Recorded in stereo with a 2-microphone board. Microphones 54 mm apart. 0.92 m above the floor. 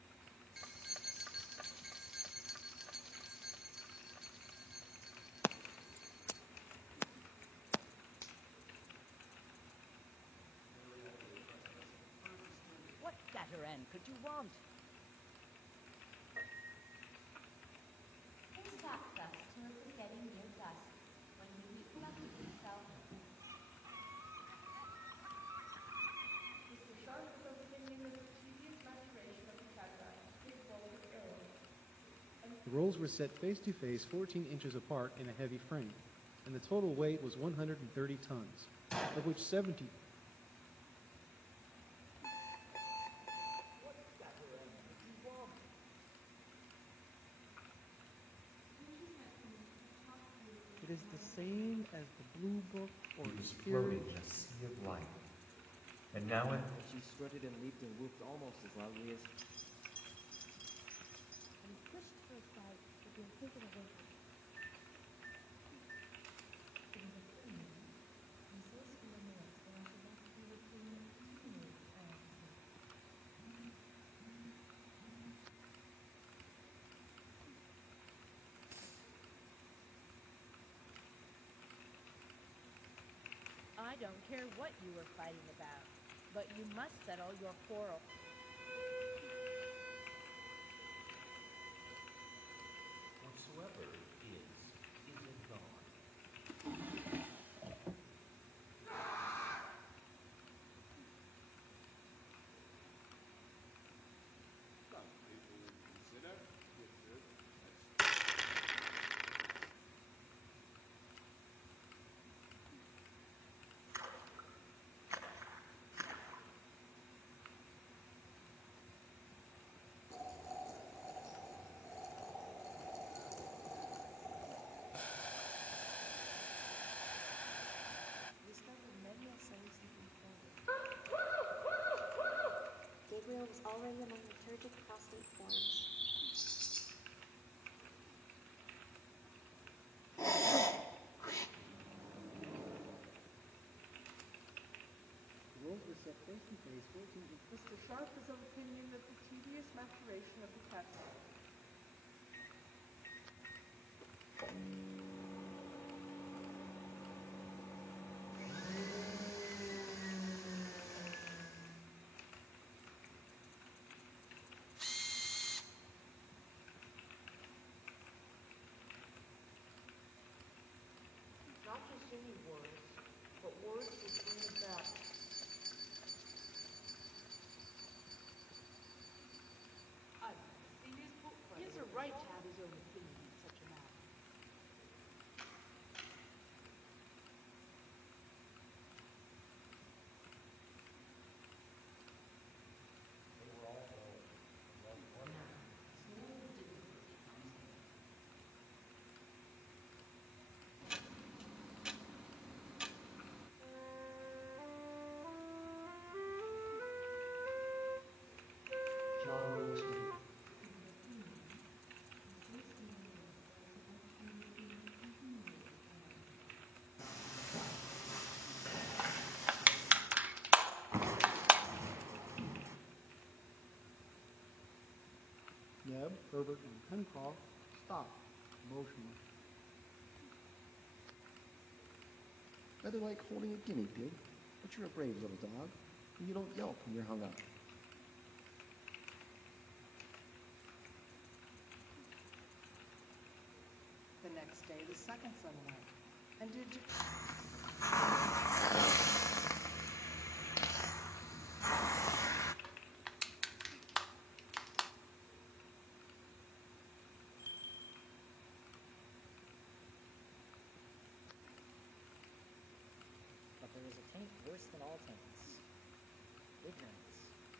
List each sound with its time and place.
0.6 s keys jangling: 10° right (ahead or behind), 1.4 m
5.4 s scissors: 45° left (ahead or behind), 0.5 m
8.2 s a finger snap: 70° left (ahead or behind), 2 m
10.7 s a man speaking: 85° left, 7 m
13.0 s a man speaking: 20° left (ahead or behind), 0.5 m
16.4 s a piano: 40° right (ahead or behind), 1.0 m
18.6 s a woman speaking: 65° left (ahead or behind), 4.5 m
21.8 s a drawer: 20° right (ahead or behind), 5.5 m
23.4 s a bird: 80° right, 5 m
26.7 s a woman speaking: 15° right (ahead or behind), 6 m
32.7 s a man speaking: 25° right (ahead or behind), 0.7 m
38.9 s a gunshot: 15° left (ahead or behind), 2.0 m
42.2 s an alarm clock: 80° left, 1.8 m
43.8 s a man speaking: 80° right, 3.5 m
48.8 s a woman speaking: 20° left (ahead or behind), 8 m
50.8 s a woman speaking: 50° left (ahead or behind), 0.7 m
53.2 s a man speaking: 40° left (ahead or behind), 4 m
56.7 s a man speaking: 20° left (ahead or behind), 1.2 m
59.4 s keys jangling: 25° left (ahead or behind), 1.7 m
61.6 s a woman speaking: 60° left (ahead or behind), 1.3 m
64.6 s a microwave: 45° left (ahead or behind), 3 m
66.9 s a woman speaking: 75° right (ahead or behind), 4 m
73.4 s a phone buzzing: 25° right (ahead or behind), 2 m
78.7 s a dropped coin: 45° right (ahead or behind), 4 m
83.8 s a woman speaking: 25° right (ahead or behind), 0.8 m
88.1 s a violin: 25° right (ahead or behind), 3.5 m
93.2 s a man speaking: 40° right (ahead or behind), 3.5 m
96.5 s a drawer: 35° right (ahead or behind), 0.7 m
98.8 s a scream: 50° left (ahead or behind), 7.5 m
104.9 s a man speaking: 70° left (ahead or behind), 2.5 m
108.0 s a rattle: 5° right (ahead or behind), 0.6 m
113.9 s a splash: 70° right (ahead or behind), 4.5 m
120.1 s boiling: 65° left (ahead or behind), 6.5 m
124.9 s boiling: 30° left (ahead or behind), 0.8 m
128.4 s a woman speaking: 60° right (ahead or behind), 2.5 m
130.7 s a scream: 55° left (ahead or behind), 3.5 m
133.1 s a woman speaking: 70° left (ahead or behind), 2 m
135.0 s a bird: 20° left (ahead or behind), 2.5 m
140.2 s breathing: 75° left (ahead or behind), 1.6 m
141.6 s a microwave: 55° right (ahead or behind), 6.5 m
145.6 s a man speaking: 65° right (ahead or behind), 1.3 m
147.5 s a woman speaking: 70° right (ahead or behind), 2 m
150.9 s a gunshot: 70° right (ahead or behind), 4 m
152.3 s a microwave: 60° left (ahead or behind), 1.0 m
158.3 s a blender: 75° left (ahead or behind), 4 m
164.8 s a drill: 5° left (ahead or behind), 2.0 m
171.6 s a woman speaking: 25° right (ahead or behind), 4 m
173.8 s keys jangling: 20° left (ahead or behind), 2.5 m
180.2 s a woman speaking: 5° left (ahead or behind), 4 m
181.6 s a woman speaking: 10° right (ahead or behind), 2.5 m
185.4 s a camera shutter: 15° left (ahead or behind), 6.5 m
193.3 s a man speaking: 70° left (ahead or behind), 6 m
195.2 s a woman speaking: centre (ahead or behind), 7.5 m
200.8 s ticking: 15° right (ahead or behind), 1.4 m
203.6 s a flute: 50° right (ahead or behind), 0.8 m
209.2 s a man speaking: 15° right (ahead or behind), 8.5 m
210.6 s a woman speaking: 70° right (ahead or behind), 7 m
217.0 s frying: 75° left (ahead or behind), 7 m
219.0 s crushing: 30° right (ahead or behind), 1.0 m
220.9 s crushing: 65° right (ahead or behind), 2.5 m
225.8 s a man speaking: 30° left (ahead or behind), 1.4 m
232.8 s a man speaking: 10° left (ahead or behind), 1.2 m
237.4 s a finger snap: 70° left (ahead or behind), 2.5 m
244.2 s a woman speaking: 10° right (ahead or behind), 2 m
246.9 s a hiss: 75° left (ahead or behind), 0.6 m
252.6 s crushing: 5° left (ahead or behind), 0.6 m
257.4 s a bell: 55° right (ahead or behind), 1.5 m
263.6 s a man speaking: 55° right (ahead or behind), 1.3 m